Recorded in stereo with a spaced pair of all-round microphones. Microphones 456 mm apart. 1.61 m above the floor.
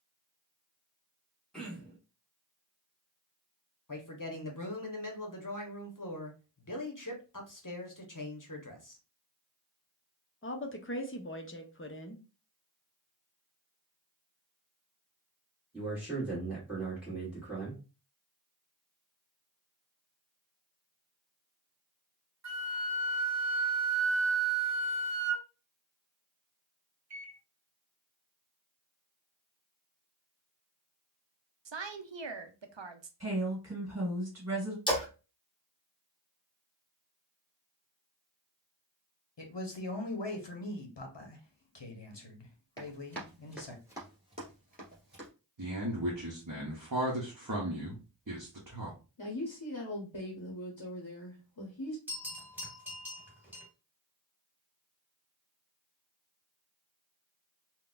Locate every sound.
1.5 s throat clearing: centre (ahead or behind), 1.1 m
3.9 s a man speaking: 45° left (ahead or behind), 0.9 m
10.4 s a woman speaking: 30° left (ahead or behind), 0.5 m
15.7 s a man speaking: 5° right (ahead or behind), 1.3 m
22.4 s a flute: 35° right (ahead or behind), 0.8 m
27.1 s a microwave: 40° right (ahead or behind), 0.5 m
31.6 s a woman speaking: 70° right (ahead or behind), 0.6 m
33.2 s a woman speaking: 35° right (ahead or behind), 1.9 m
34.9 s a splash: 10° left (ahead or behind), 1.1 m
39.4 s a man speaking: 65° left (ahead or behind), 0.8 m
42.8 s running footsteps: 10° left (ahead or behind), 1.6 m; by 45.3 s 25° right (ahead or behind), 1.7 m
45.6 s a man speaking: 45° right (ahead or behind), 0.8 m
49.2 s a woman speaking: 55° left (ahead or behind), 0.8 m
52.1 s a bell: 5° right (ahead or behind), 2 m